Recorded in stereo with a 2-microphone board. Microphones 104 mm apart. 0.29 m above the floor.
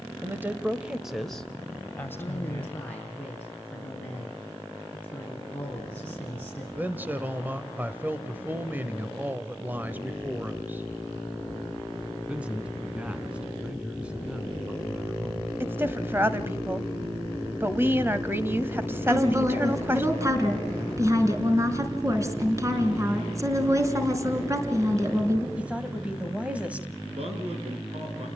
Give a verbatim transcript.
And the dead brocaters? Asked Henry. Years lie wait for no end. Time rolls since then. Then said Alma, I felt the full meaning of all that lies before us. Vincent, aghast, fingers snapped from the It's different for other people, but we in our green youth have to settle the eternal question. Little powder behind it will not have force and carrying power, so the voice that has little breath behind it will be. He thought it would be the wisest. But with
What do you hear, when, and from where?
0.2 s a woman speaking: 20° right (ahead or behind), 1.5 m; by 2.8 s 25° left (ahead or behind), 2.0 m
2.1 s a man speaking: 10° left (ahead or behind), 4.5 m
6.8 s a man speaking: 15° right (ahead or behind), 1.0 m
12.3 s a man speaking: 10° right (ahead or behind), 2.5 m
15.6 s a woman speaking: 20° right (ahead or behind), 1.5 m
19.1 s a woman speaking: 30° right (ahead or behind), 3.5 m
25.6 s a woman speaking: 10° right (ahead or behind), 2 m
27.1 s a man speaking: 65° right (ahead or behind), 4 m